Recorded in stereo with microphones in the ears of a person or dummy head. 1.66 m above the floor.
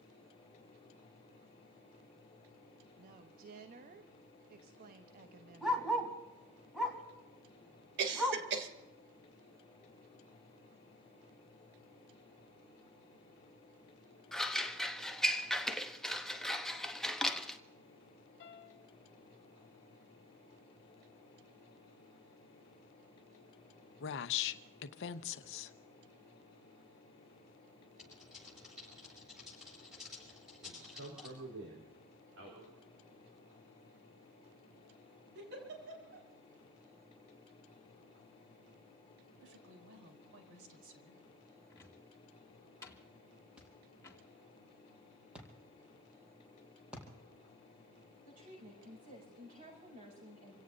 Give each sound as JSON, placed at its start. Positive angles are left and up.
{"t": 3.0, "sound": "a woman speaking", "side_deg": -50, "distance_m": 1.0}
{"t": 5.6, "sound": "a dog barking", "side_deg": 0, "distance_m": 3.0}
{"t": 8.0, "sound": "a cough", "side_deg": -65, "distance_m": 2.5}
{"t": 14.3, "sound": "scissors", "side_deg": 0, "distance_m": 0.9}
{"t": 18.4, "sound": "a piano", "side_deg": 60, "distance_m": 1.3}
{"t": 24.0, "sound": "a woman speaking", "side_deg": 65, "distance_m": 0.8}
{"t": 28.0, "sound": "typing on a keyboard", "side_deg": -5, "distance_m": 8.0}
{"t": 30.6, "sound": "a man speaking", "side_deg": -80, "distance_m": 4.0}
{"t": 35.4, "sound": "a giggle", "side_deg": -60, "distance_m": 5.5}
{"t": 39.4, "sound": "a woman speaking", "side_deg": -80, "distance_m": 3.5}
{"t": 41.7, "sound": "a cupboard door", "side_deg": 15, "distance_m": 2.5}
{"t": 43.6, "sound": "a thud", "side_deg": -5, "distance_m": 4.0}
{"t": 48.2, "sound": "a woman speaking", "side_deg": -45, "distance_m": 8.0}